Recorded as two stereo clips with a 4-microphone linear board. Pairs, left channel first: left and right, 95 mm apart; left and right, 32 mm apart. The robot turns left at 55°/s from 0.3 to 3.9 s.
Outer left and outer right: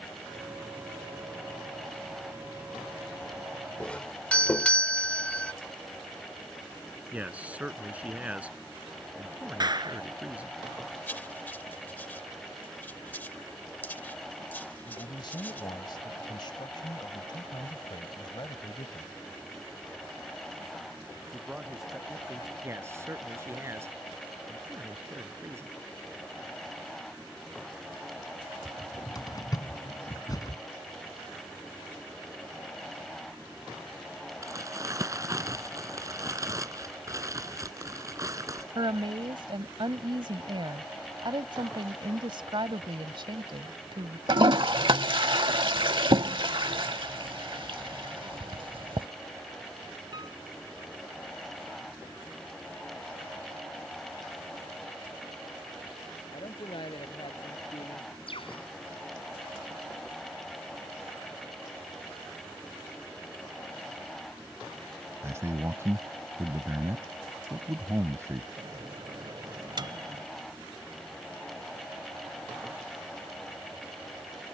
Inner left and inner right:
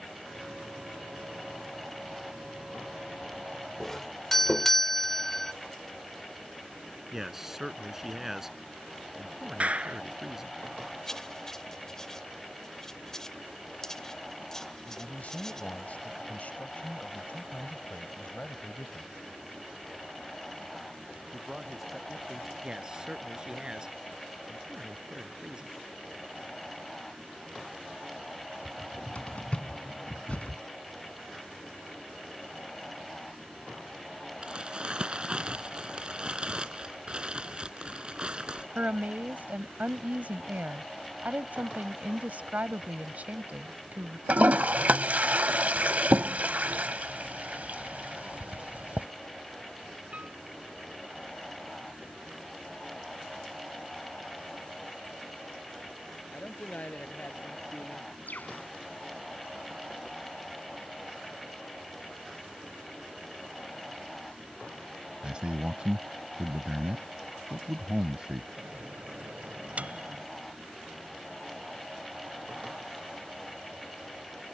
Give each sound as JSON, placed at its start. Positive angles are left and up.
{"t": 3.8, "sound": "a doorbell", "side_deg": 15}
{"t": 7.1, "sound": "a man speaking", "side_deg": -15}
{"t": 9.6, "sound": "a clap", "side_deg": -50}
{"t": 11.1, "sound": "writing", "side_deg": 20}
{"t": 14.8, "sound": "a man speaking", "side_deg": 55}
{"t": 21.3, "sound": "a man speaking", "side_deg": -5}
{"t": 22.6, "sound": "a man speaking", "side_deg": -25}
{"t": 28.6, "sound": "a cupboard door", "side_deg": 40}
{"t": 34.4, "sound": "crumpling", "side_deg": -35}
{"t": 38.8, "sound": "a woman speaking", "side_deg": -60}
{"t": 44.3, "sound": "a toilet flushing", "side_deg": -60}
{"t": 50.1, "sound": "a piano", "side_deg": -50}
{"t": 56.3, "sound": "a woman speaking", "side_deg": 60}
{"t": 58.3, "sound": "a bird", "side_deg": 70}
{"t": 65.2, "sound": "a man speaking", "side_deg": -30}
{"t": 68.6, "sound": "a microwave", "side_deg": -55}